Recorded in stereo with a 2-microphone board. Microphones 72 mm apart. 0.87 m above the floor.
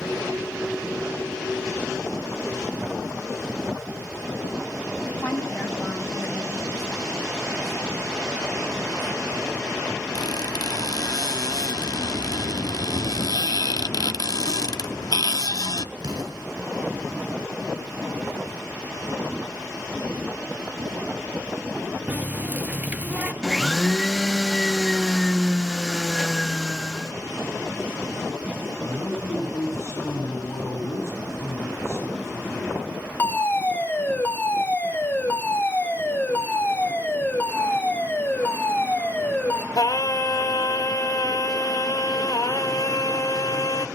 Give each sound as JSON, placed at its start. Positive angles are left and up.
{"t": 5.0, "sound": "a woman speaking", "side_deg": 30, "distance_m": 7.5}
{"t": 10.2, "sound": "a squeak", "side_deg": 70, "distance_m": 0.8}
{"t": 16.0, "sound": "an explosion", "side_deg": -80, "distance_m": 8.0}
{"t": 22.1, "sound": "a running tap", "side_deg": -20, "distance_m": 0.6}
{"t": 23.4, "sound": "a blender", "side_deg": 5, "distance_m": 0.5}
{"t": 28.8, "sound": "a man speaking", "side_deg": 45, "distance_m": 6.0}
{"t": 33.2, "sound": "a fire alarm", "side_deg": 25, "distance_m": 2.5}
{"t": 39.8, "sound": "singing", "side_deg": 55, "distance_m": 1.0}